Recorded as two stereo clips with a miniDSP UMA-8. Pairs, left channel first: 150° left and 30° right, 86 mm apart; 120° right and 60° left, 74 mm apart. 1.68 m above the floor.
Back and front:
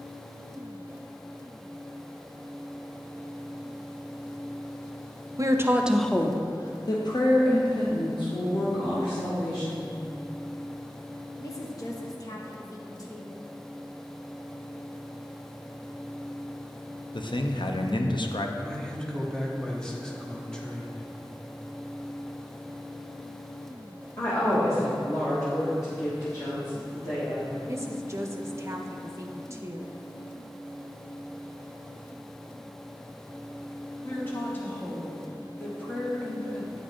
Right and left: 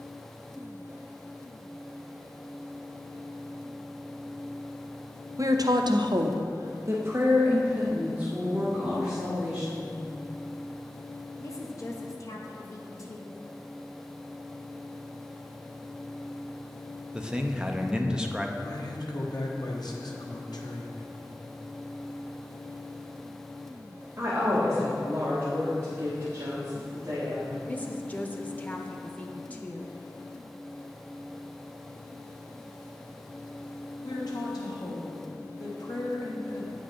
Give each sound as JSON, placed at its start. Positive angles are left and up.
{"t": 5.4, "sound": "a woman speaking", "azimuth_deg": 20, "distance_m": 0.6}
{"t": 11.4, "sound": "a woman speaking", "azimuth_deg": -160, "distance_m": 1.2}
{"t": 17.1, "sound": "a man speaking", "azimuth_deg": 140, "distance_m": 0.7}
{"t": 18.6, "sound": "a man speaking", "azimuth_deg": -125, "distance_m": 1.2}
{"t": 24.2, "sound": "a woman speaking", "azimuth_deg": 110, "distance_m": 1.4}
{"t": 27.6, "sound": "a woman speaking", "azimuth_deg": -60, "distance_m": 0.6}
{"t": 34.0, "sound": "a woman speaking", "azimuth_deg": -140, "distance_m": 1.7}